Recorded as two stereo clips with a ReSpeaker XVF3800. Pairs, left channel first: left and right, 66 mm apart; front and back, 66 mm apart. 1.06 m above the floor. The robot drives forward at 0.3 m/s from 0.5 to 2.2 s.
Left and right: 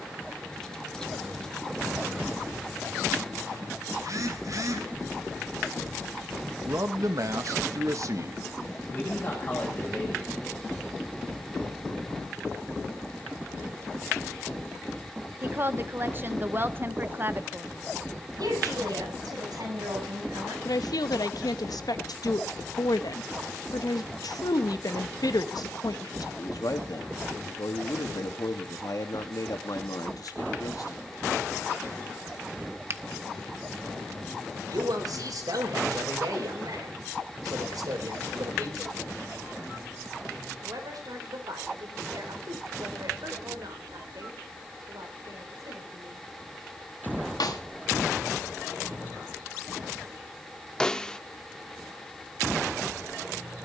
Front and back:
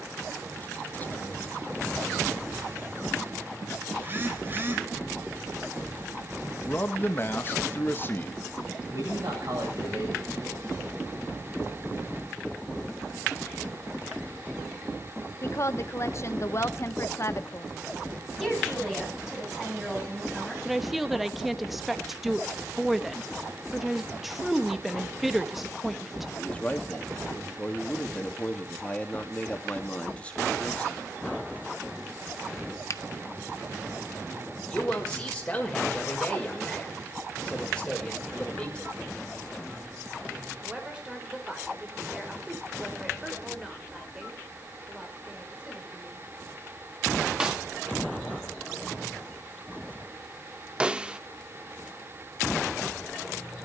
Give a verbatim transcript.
Rub the mask through a sieve. We do not call it related. He called the collection the Well-Tempered Clavichord. Here's Julia, to the ten-year-old newcomer. But I feel that I can't expect to do it before then, for it has truly been a bitter disappointment. He's right then, for you would have been appointed if I had not made up my mind to speak next time. You won't see Stonebones every day, young man, said the custodian with a beat. Whoever started the fire didn't care a bit whether it hurt or not, laughing. Like their vicinity.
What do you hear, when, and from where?
3.9 s a phone buzzing: 120° right, 2.5 m
6.7 s a man speaking: 55° right, 1.2 m
8.9 s a man speaking: 150° left, 7 m
15.4 s a woman speaking: 40° right, 0.9 m
18.4 s a woman speaking: 95° right, 7.5 m
20.6 s a woman speaking: 95° left, 1.1 m
26.4 s a man speaking: 70° left, 2.5 m
32.9 s a finger snap: 40° right, 0.8 m
34.7 s a man speaking: 75° right, 5 m
40.6 s a woman speaking: 105° right, 4.5 m
47.4 s a snare drum: 105° left, 1.3 m
50.8 s a snare drum: 145° left, 0.6 m